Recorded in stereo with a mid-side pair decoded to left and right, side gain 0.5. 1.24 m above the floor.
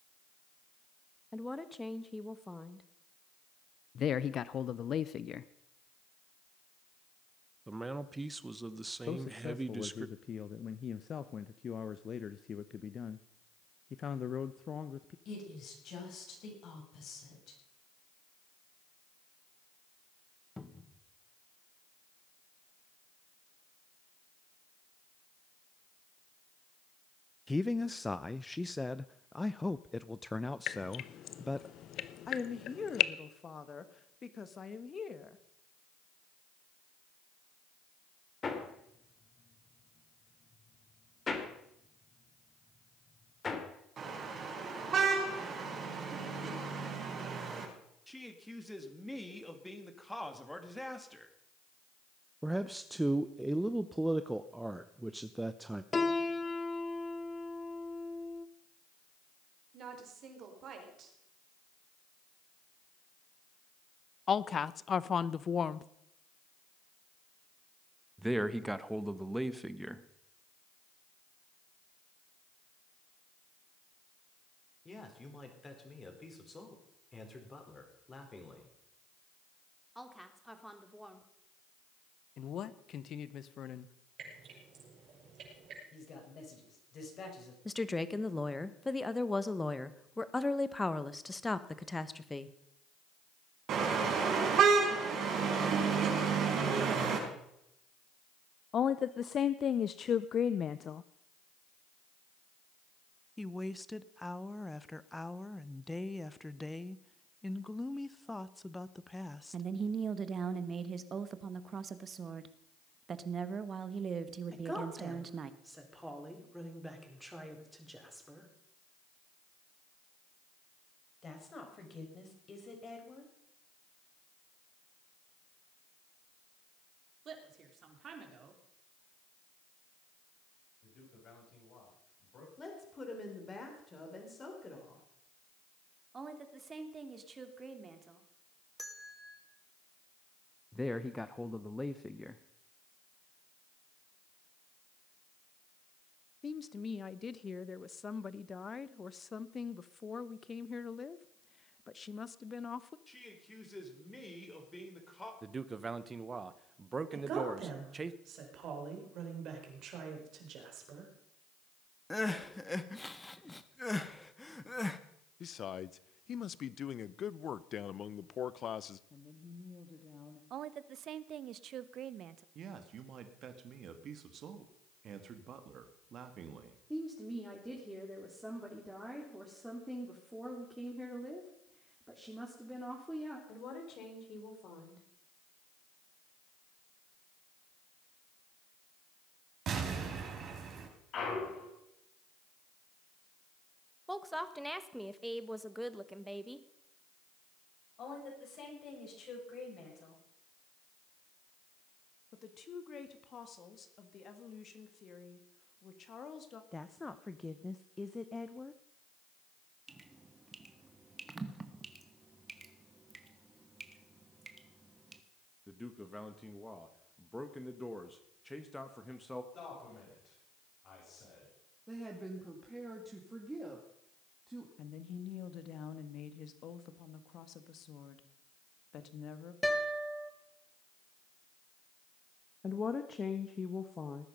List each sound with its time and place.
1.3 s a woman speaking: 10° left, 1.1 m
4.0 s a man speaking: 50° left, 0.6 m
7.7 s a man speaking: 20° right, 0.9 m
9.1 s a man speaking: 45° left, 0.7 m
15.2 s a woman speaking: 60° left, 7 m
20.6 s a cupboard door: 15° left, 1.2 m
27.5 s a man speaking: 10° left, 0.5 m
30.7 s dripping: 65° left, 0.8 m
32.3 s a woman speaking: 35° left, 1.5 m
38.4 s hammering: 35° left, 3 m
44.0 s a car horn: 50° right, 5.5 m
48.1 s a man speaking: 5° left, 2.5 m
52.4 s a man speaking: 10° right, 0.7 m
55.9 s a piano: 25° left, 0.7 m
59.7 s a woman speaking: 60° right, 4.5 m
64.3 s a woman speaking: 40° left, 0.7 m
68.2 s a man speaking: 10° right, 1.2 m
74.8 s a man speaking: 25° left, 4.5 m
80.0 s a woman speaking: 5° right, 2.5 m
82.4 s a man speaking: 55° left, 1.1 m
84.2 s dripping: 60° right, 6.5 m
85.9 s a man speaking: 50° left, 6 m
87.7 s a woman speaking: 15° left, 1.3 m
93.7 s a car horn: 65° right, 5 m
98.7 s a woman speaking: 45° left, 0.6 m
103.4 s a woman speaking: 10° left, 0.9 m
109.5 s a woman speaking: 45° right, 1.4 m
114.5 s a woman speaking: straight ahead, 4.5 m
121.2 s a woman speaking: 35° left, 5 m
127.2 s a woman speaking: 50° right, 4 m
130.8 s a man speaking: 60° left, 6.5 m
132.6 s a woman speaking: 30° left, 4 m
136.1 s a woman speaking: 35° right, 2.5 m
138.8 s a bell: straight ahead, 2.5 m
140.7 s a man speaking: 10° left, 0.8 m
146.4 s a woman speaking: 30° left, 0.8 m
153.1 s a man speaking: 15° left, 4 m
155.4 s a man speaking: 35° right, 1.0 m
157.1 s a woman speaking: 65° right, 4 m
162.1 s crying: 10° left, 1.2 m
165.4 s a man speaking: 50° left, 0.8 m
169.1 s a woman speaking: 30° left, 1.8 m
170.5 s a woman speaking: 60° right, 0.8 m
172.6 s a man speaking: 55° right, 1.6 m
176.9 s a woman speaking: 10° right, 3.5 m
183.5 s a woman speaking: 60° left, 4.5 m
189.7 s an explosion: 55° right, 5 m
191.1 s a clunk: 60° left, 7 m
194.1 s a woman speaking: 5° right, 1.5 m
198.0 s a woman speaking: 60° left, 8 m
202.3 s a woman speaking: 45° left, 2 m
206.7 s a woman speaking: 15° left, 0.8 m
209.9 s dripping: 25° right, 1.6 m
215.7 s a man speaking: 5° left, 1.5 m
219.5 s a man speaking: 45° left, 7.5 m
221.9 s a woman speaking: 15° right, 2.5 m
224.8 s a woman speaking: 60° left, 1.6 m
229.6 s a guitar: 5° left, 2.5 m
232.6 s a woman speaking: 35° left, 1.2 m